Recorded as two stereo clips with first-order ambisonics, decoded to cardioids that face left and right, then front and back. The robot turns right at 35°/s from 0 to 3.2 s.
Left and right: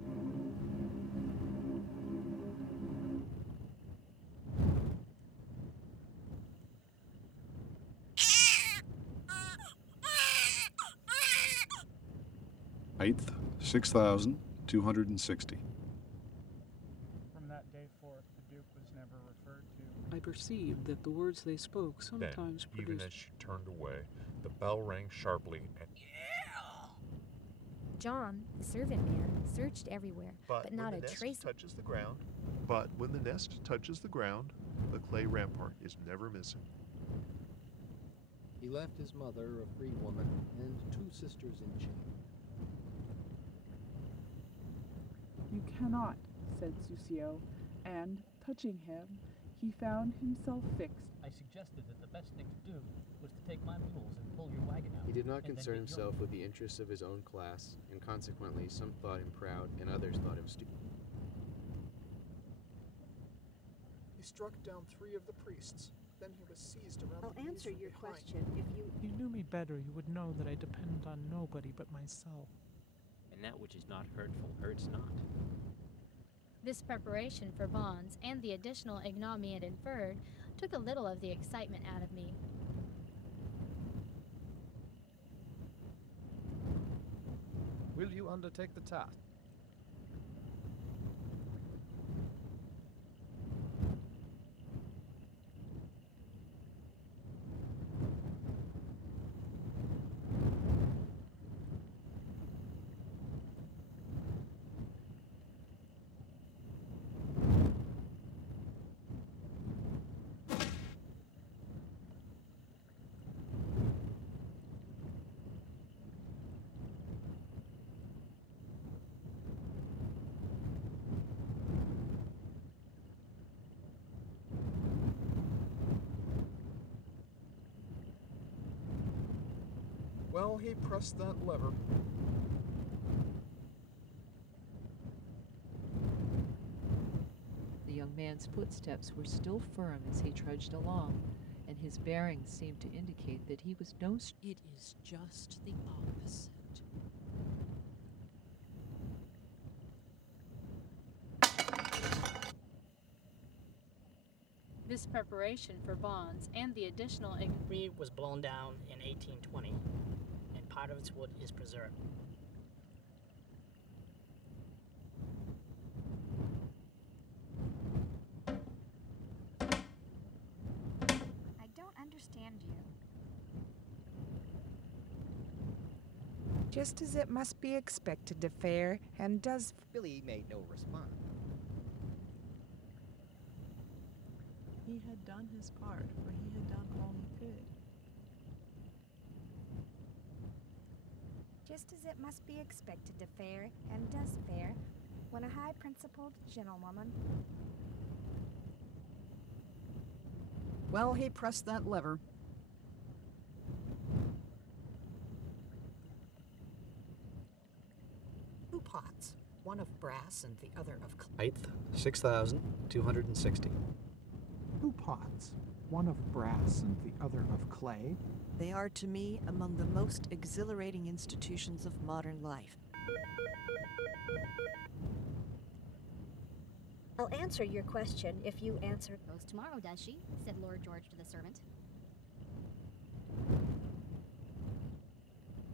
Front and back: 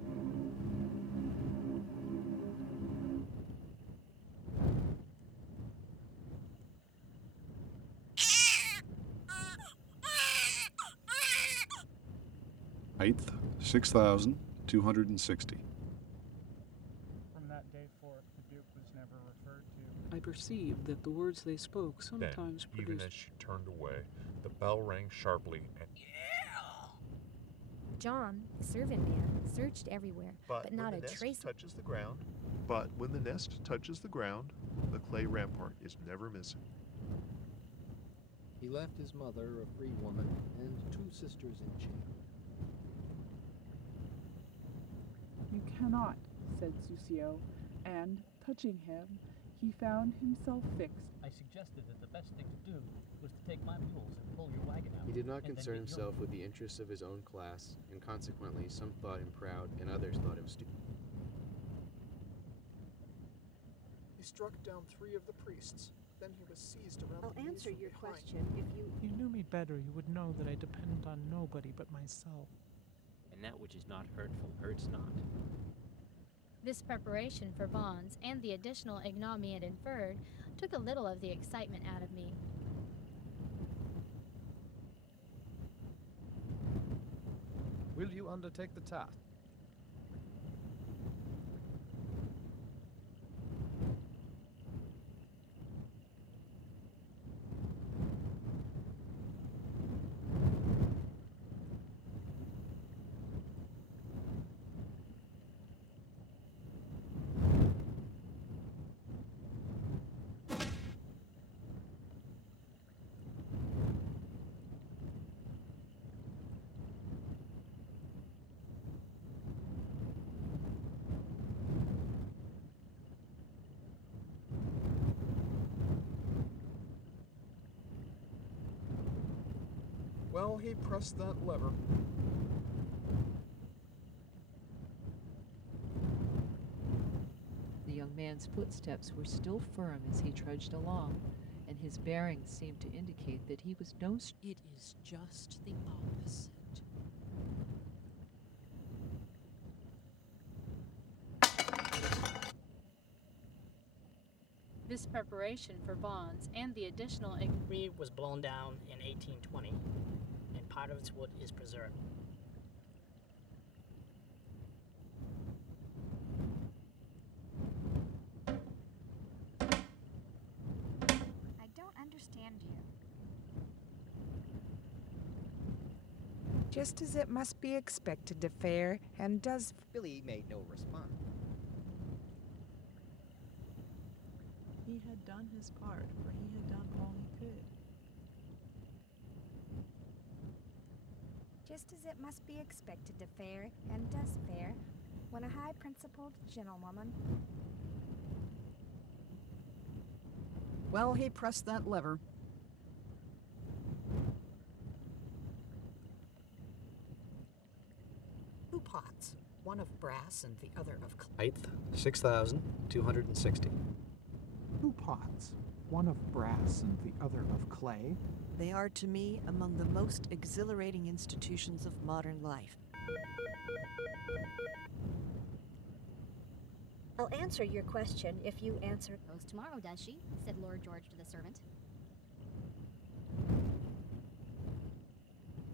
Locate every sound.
8.2 s a baby crying: 110° right
13.0 s a man speaking: 160° left
17.3 s a man speaking: 170° right
20.1 s a woman speaking: 50° left
22.2 s a man speaking: 165° right
26.0 s a shout: 10° right
28.0 s a woman speaking: 160° left
30.5 s a man speaking: 90° right
32.7 s a man speaking: 75° right
38.6 s a man speaking: 40° left
45.5 s a woman speaking: 175° right
51.2 s a man speaking: 5° right
55.1 s a man speaking: 100° left
64.2 s a woman speaking: straight ahead
67.2 s a woman speaking: 175° left
69.0 s a woman speaking: straight behind
73.3 s a man speaking: 120° left
76.6 s a woman speaking: 35° left
88.0 s a man speaking: 100° right
110.5 s a whoosh: 90° left
130.3 s a woman speaking: 60° left
137.9 s a woman speaking: 125° right
144.4 s a woman speaking: 60° left
151.4 s breaking glass: 45° right
154.9 s a woman speaking: 105° left
157.7 s a man speaking: 50° right
168.5 s a cupboard door: 160° left
171.6 s a woman speaking: 160° right
176.7 s a woman speaking: 50° right
179.9 s a man speaking: 60° right
184.9 s a woman speaking: 145° right
191.7 s a woman speaking: 85° right
200.9 s a woman speaking: 140° right
208.7 s a woman speaking: 30° right
211.4 s a man speaking: 35° right
214.8 s a woman speaking: 150° right
218.6 s a woman speaking: 170° right
222.9 s a phone ringing: 85° right
227.2 s a woman speaking: 145° left
229.3 s a woman speaking: 110° right